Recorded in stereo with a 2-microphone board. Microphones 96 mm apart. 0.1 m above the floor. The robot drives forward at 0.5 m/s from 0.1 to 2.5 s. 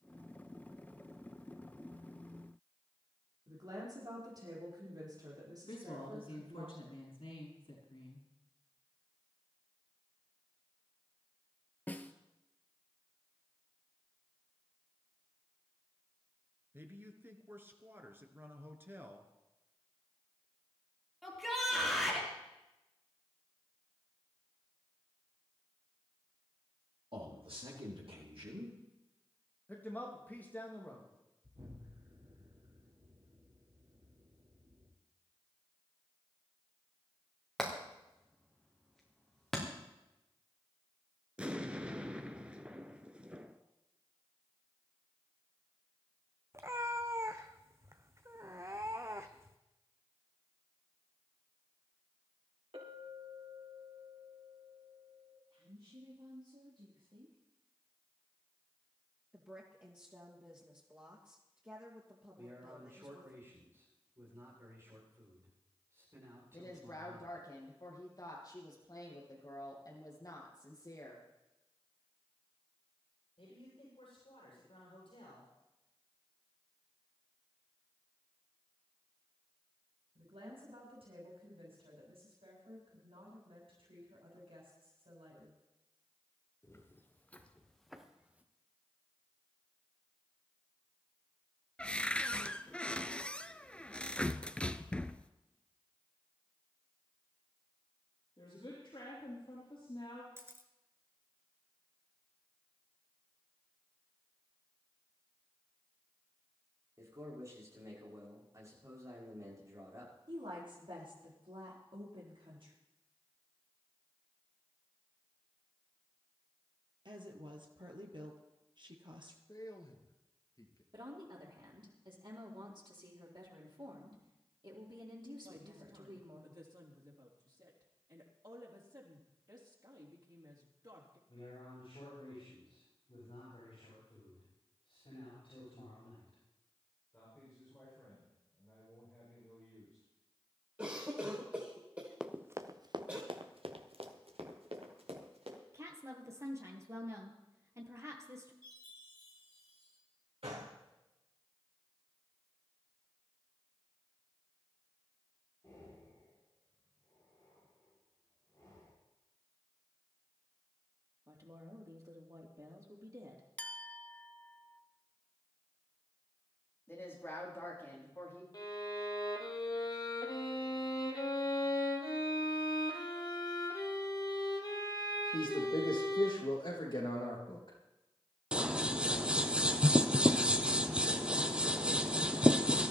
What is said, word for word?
The glance about the table convinced her that Missus Griswold is Fairclough the had not. unfortunate man's name, said Crane. Maybe you think we're squatters that run a hotel. Oh, God! On the second occasion, picked him up a piece down the road. Can she live on, sir, do you think? The brick and stone business blocks, together with the public buildings... We are on short rations, with not very short food. Spin out... Then his brow darkened, for he thought she was playing with the girl and was not sincere. Maybe you think we're squatters that run a hotel. The glance about the table convinced her that Missus Fairford could not have meant to treat her other guests so lightly. There's a good tramp in front of us now. If Gore wishes to make a will, I suppose I am the man to draw it up. He likes best the flat, open country. As it was partly built, she cost failing. But on the other hand, as Emma wants to see her better informed, it will be an inducement to her to read more. The sun was about to set, and all of a sudden, the sky became as dark. We are on short rations, with not very short food. Spin out till tomorrow night. Tompkins is my friend, and I won't have him ill-used. Cats' love of the sunshine is well known, and perhaps this... By tomorrow, these little white bells will be dead. Then his brow darkened, for he... He's the biggest fish we'll ever get on our hook.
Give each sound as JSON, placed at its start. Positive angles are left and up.
{"t": 3.5, "sound": "a woman speaking", "side_deg": -40, "distance_m": 5.0}
{"t": 5.7, "sound": "a woman speaking", "side_deg": 80, "distance_m": 6.5}
{"t": 11.9, "sound": "a snare drum", "side_deg": 15, "distance_m": 0.9}
{"t": 16.7, "sound": "a man speaking", "side_deg": -25, "distance_m": 1.4}
{"t": 21.2, "sound": "a shout", "side_deg": 0, "distance_m": 3.5}
{"t": 27.1, "sound": "a man speaking", "side_deg": -75, "distance_m": 4.5}
{"t": 29.7, "sound": "a man speaking", "side_deg": 20, "distance_m": 3.5}
{"t": 31.4, "sound": "an explosion", "side_deg": -55, "distance_m": 4.5}
{"t": 37.6, "sound": "hammering", "side_deg": 5, "distance_m": 3.5}
{"t": 41.4, "sound": "an explosion", "side_deg": -10, "distance_m": 0.8}
{"t": 46.5, "sound": "a cat meowing", "side_deg": -30, "distance_m": 1.1}
{"t": 52.7, "sound": "a clink", "side_deg": -75, "distance_m": 4.5}
{"t": 55.5, "sound": "a woman speaking", "side_deg": -55, "distance_m": 4.5}
{"t": 59.3, "sound": "a woman speaking", "side_deg": -25, "distance_m": 2.5}
{"t": 62.4, "sound": "a man speaking", "side_deg": -30, "distance_m": 9.0}
{"t": 66.5, "sound": "a woman speaking", "side_deg": 40, "distance_m": 3.0}
{"t": 73.4, "sound": "a man speaking", "side_deg": 80, "distance_m": 9.0}
{"t": 80.2, "sound": "a woman speaking", "side_deg": -75, "distance_m": 7.0}
{"t": 86.6, "sound": "footsteps", "side_deg": 30, "distance_m": 2.0}
{"t": 91.8, "sound": "a cupboard door", "side_deg": 10, "distance_m": 0.5}
{"t": 98.4, "sound": "a woman speaking", "side_deg": 60, "distance_m": 4.0}
{"t": 100.4, "sound": "a camera shutter", "side_deg": -25, "distance_m": 1.4}
{"t": 107.0, "sound": "a man speaking", "side_deg": -35, "distance_m": 6.5}
{"t": 110.3, "sound": "a woman speaking", "side_deg": -60, "distance_m": 5.5}
{"t": 117.0, "sound": "a woman speaking", "side_deg": -55, "distance_m": 1.9}
{"t": 119.5, "sound": "a man speaking", "side_deg": 40, "distance_m": 2.0}
{"t": 120.9, "sound": "a woman speaking", "side_deg": -55, "distance_m": 4.5}
{"t": 125.4, "sound": "a woman speaking", "side_deg": -45, "distance_m": 4.0}
{"t": 131.3, "sound": "a man speaking", "side_deg": 75, "distance_m": 9.5}
{"t": 137.1, "sound": "a man speaking", "side_deg": 20, "distance_m": 8.0}
{"t": 140.8, "sound": "a cough", "side_deg": -20, "distance_m": 3.0}
{"t": 142.2, "sound": "running footsteps", "side_deg": -10, "distance_m": 1.1}
{"t": 145.7, "sound": "a woman speaking", "side_deg": -30, "distance_m": 2.0}
{"t": 148.6, "sound": "a chime", "side_deg": -60, "distance_m": 7.0}
{"t": 150.4, "sound": "a gunshot", "side_deg": -80, "distance_m": 3.5}
{"t": 155.6, "sound": "breathing", "side_deg": 30, "distance_m": 9.0}
{"t": 161.3, "sound": "a woman speaking", "side_deg": -35, "distance_m": 3.5}
{"t": 163.6, "sound": "a clink", "side_deg": 15, "distance_m": 0.9}
{"t": 166.9, "sound": "a woman speaking", "side_deg": 25, "distance_m": 4.5}
{"t": 168.5, "sound": "a violin", "side_deg": 45, "distance_m": 1.9}
{"t": 175.3, "sound": "a man speaking", "side_deg": 55, "distance_m": 4.0}
{"t": 178.5, "sound": "scissors", "side_deg": -10, "distance_m": 0.7}